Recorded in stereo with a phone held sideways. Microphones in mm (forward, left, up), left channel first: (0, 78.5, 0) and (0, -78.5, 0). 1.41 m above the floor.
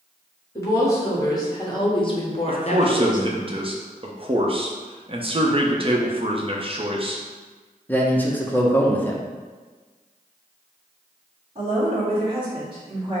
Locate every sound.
0.6 s a woman speaking: 20° left (ahead or behind), 1.6 m; by 3.3 s 55° left (ahead or behind), 0.6 m
2.5 s a man speaking: 35° right (ahead or behind), 0.7 m
7.9 s a man speaking: 10° left (ahead or behind), 0.6 m
11.6 s a woman speaking: 30° right (ahead or behind), 1.5 m